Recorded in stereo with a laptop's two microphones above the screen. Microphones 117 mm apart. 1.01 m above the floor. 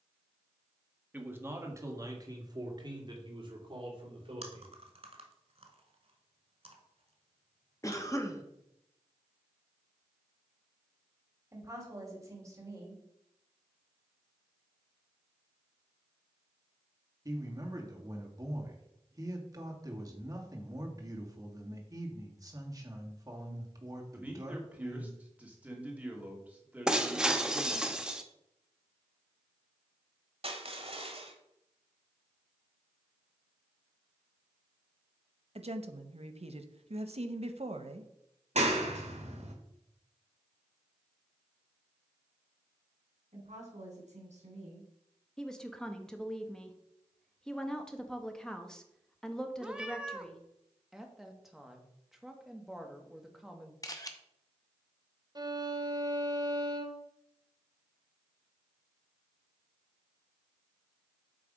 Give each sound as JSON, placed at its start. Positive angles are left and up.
{"t": 1.1, "sound": "a man speaking", "side_deg": -15, "distance_m": 1.5}
{"t": 4.4, "sound": "chewing", "side_deg": -60, "distance_m": 1.2}
{"t": 7.8, "sound": "a cough", "side_deg": 25, "distance_m": 1.1}
{"t": 11.5, "sound": "a woman speaking", "side_deg": -25, "distance_m": 3.0}
{"t": 17.2, "sound": "a man speaking", "side_deg": -30, "distance_m": 2.0}
{"t": 24.1, "sound": "a man speaking", "side_deg": -10, "distance_m": 2.0}
{"t": 26.9, "sound": "breaking glass", "side_deg": -5, "distance_m": 0.8}
{"t": 30.4, "sound": "crushing", "side_deg": -55, "distance_m": 1.3}
{"t": 35.5, "sound": "a woman speaking", "side_deg": -60, "distance_m": 0.7}
{"t": 38.5, "sound": "a clap", "side_deg": -70, "distance_m": 1.5}
{"t": 43.3, "sound": "a woman speaking", "side_deg": -75, "distance_m": 3.5}
{"t": 45.4, "sound": "a woman speaking", "side_deg": 5, "distance_m": 1.1}
{"t": 49.6, "sound": "a cat meowing", "side_deg": -5, "distance_m": 0.8}
{"t": 50.9, "sound": "a woman speaking", "side_deg": 0, "distance_m": 1.4}
{"t": 53.8, "sound": "a camera shutter", "side_deg": 30, "distance_m": 0.9}
{"t": 55.4, "sound": "a violin", "side_deg": -35, "distance_m": 0.8}